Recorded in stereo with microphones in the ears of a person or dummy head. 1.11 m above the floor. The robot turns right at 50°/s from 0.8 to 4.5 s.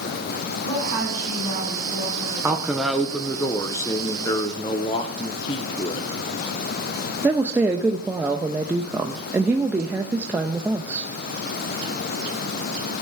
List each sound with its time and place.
0.6 s a woman speaking: 110° right, 6 m; by 2.5 s 30° right, 6 m
2.4 s a man speaking: 10° right (ahead or behind), 0.6 m; by 6.1 s 25° left (ahead or behind), 0.6 m
7.2 s a woman speaking: 10° right (ahead or behind), 0.7 m